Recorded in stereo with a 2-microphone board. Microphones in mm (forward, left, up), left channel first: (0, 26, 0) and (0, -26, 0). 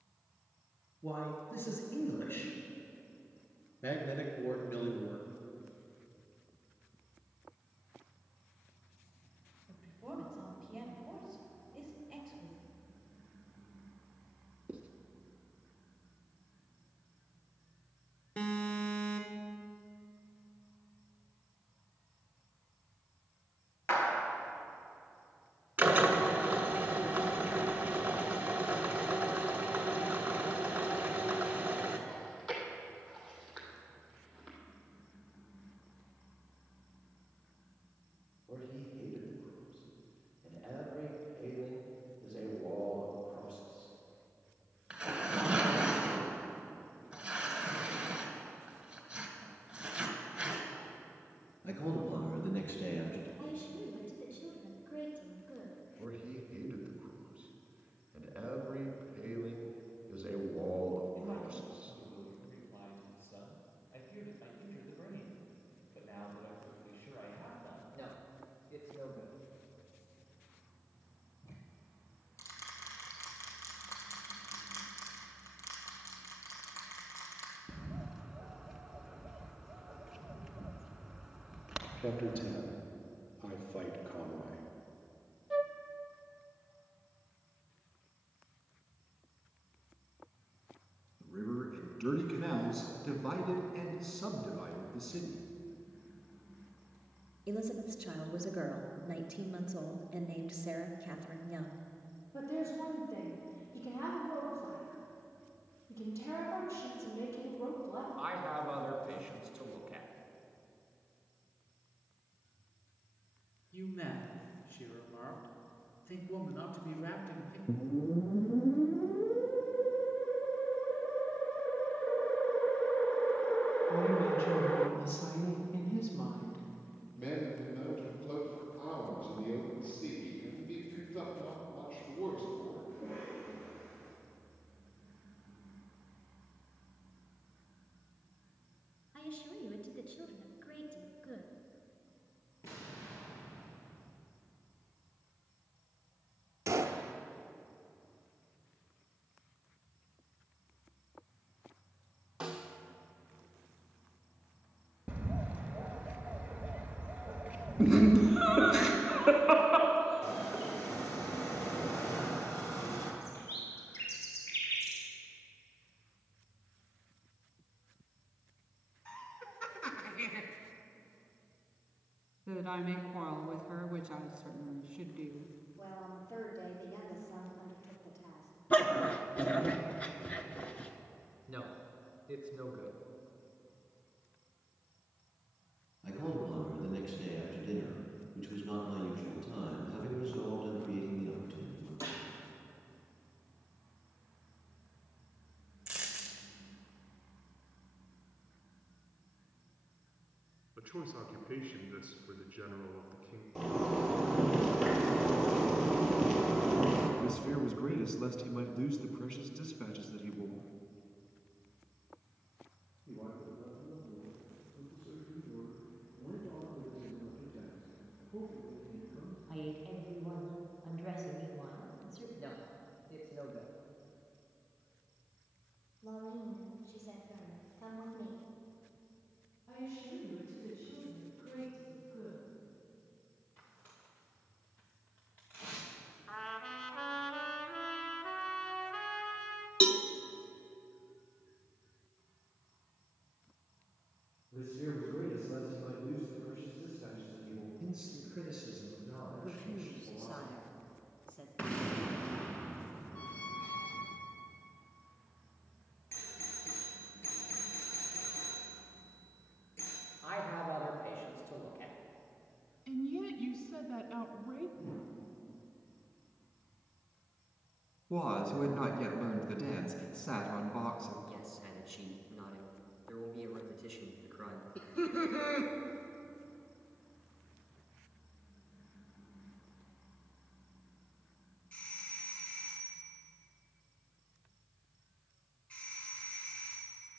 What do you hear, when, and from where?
1.0 s a man speaking: 45° left (ahead or behind), 3 m
3.8 s a man speaking: 50° left (ahead or behind), 1.9 m
9.7 s a woman speaking: 5° left (ahead or behind), 3.5 m
14.7 s writing: 25° right (ahead or behind), 1.0 m
18.4 s an alarm: 30° left (ahead or behind), 1.2 m
23.9 s a clap: 55° left (ahead or behind), 2.0 m
25.8 s a drill: 30° right (ahead or behind), 1.2 m
32.1 s chewing: 10° left (ahead or behind), 2.5 m
38.5 s a man speaking: 20° left (ahead or behind), 4 m
44.9 s tearing paper: 15° right (ahead or behind), 1.8 m
51.6 s a man speaking: 45° left (ahead or behind), 2.5 m
53.4 s a woman speaking: 30° left (ahead or behind), 3.5 m
56.0 s a man speaking: 20° right (ahead or behind), 1.7 m
61.1 s a man speaking: 60° left (ahead or behind), 3.5 m
67.9 s a man speaking: 50° left (ahead or behind), 3 m
71.4 s ticking: 65° left (ahead or behind), 1.7 m
77.7 s a bird: 10° right (ahead or behind), 0.8 m
82.0 s a man speaking: 20° left (ahead or behind), 2.5 m
85.5 s a flute: 5° right (ahead or behind), 0.8 m
91.2 s a man speaking: 5° left (ahead or behind), 1.2 m
97.5 s a woman speaking: 15° right (ahead or behind), 1.1 m
102.3 s a woman speaking: 70° left (ahead or behind), 4.5 m
108.2 s a man speaking: 15° right (ahead or behind), 1.6 m
113.7 s a man speaking: 45° left (ahead or behind), 1.9 m
117.7 s a whoosh: 30° left (ahead or behind), 0.7 m
123.9 s a woman speaking: 50° left (ahead or behind), 3.5 m
127.2 s a man speaking: 30° left (ahead or behind), 4 m
132.9 s a cough: 45° left (ahead or behind), 3 m
139.1 s a woman speaking: 25° left (ahead or behind), 1.7 m
142.6 s an explosion: 75° left (ahead or behind), 3.5 m
146.7 s a gunshot: 75° right (ahead or behind), 0.8 m
152.4 s a snare drum: 15° right (ahead or behind), 1.2 m
155.1 s a bird: 30° right (ahead or behind), 1.0 m
157.8 s laughter: 5° right (ahead or behind), 1.2 m
160.2 s a squeak: 65° left (ahead or behind), 2.5 m
163.2 s a bird: 55° left (ahead or behind), 2.5 m
169.1 s laughter: 25° left (ahead or behind), 1.1 m
172.5 s a woman speaking: 20° right (ahead or behind), 1.1 m
175.8 s a woman speaking: 70° left (ahead or behind), 3 m
178.7 s a dog barking: 35° left (ahead or behind), 0.9 m
181.5 s a man speaking: 25° right (ahead or behind), 1.8 m
186.0 s a man speaking: 5° left (ahead or behind), 3.5 m
192.0 s a gunshot: 70° left (ahead or behind), 2.5 m
195.9 s a dropped coin: 15° right (ahead or behind), 1.6 m
200.8 s a man speaking: 30° right (ahead or behind), 1.5 m
203.6 s a zipper: 10° left (ahead or behind), 2 m
207.2 s a man speaking: 20° left (ahead or behind), 1.2 m
213.1 s a man speaking: 45° left (ahead or behind), 3.5 m
219.5 s a woman speaking: 5° left (ahead or behind), 4 m
222.4 s a man speaking: 30° left (ahead or behind), 1.6 m
226.0 s a woman speaking: 65° left (ahead or behind), 4 m
229.7 s a woman speaking: 45° left (ahead or behind), 5 m
233.6 s tearing paper: 40° left (ahead or behind), 3 m
236.3 s a trumpet: 15° left (ahead or behind), 0.8 m
239.8 s a cowbell: 20° left (ahead or behind), 0.8 m
244.5 s a man speaking: 75° left (ahead or behind), 4.5 m
247.8 s a man speaking: 5° right (ahead or behind), 3 m
249.4 s a woman speaking: 30° left (ahead or behind), 1.6 m
251.6 s an explosion: 30° left (ahead or behind), 1.9 m
253.2 s a squeak: 35° left (ahead or behind), 0.6 m
256.1 s a doorbell: 50° left (ahead or behind), 4 m
260.2 s a man speaking: 55° left (ahead or behind), 2.5 m
262.9 s a woman speaking: 15° left (ahead or behind), 1.0 m
264.8 s a whoosh: 50° left (ahead or behind), 3.5 m
268.1 s a woman speaking: 20° left (ahead or behind), 1.1 m
271.2 s a man speaking: centre (ahead or behind), 1.5 m
274.8 s laughter: 25° left (ahead or behind), 1.3 m
281.7 s a doorbell: 30° left (ahead or behind), 1.7 m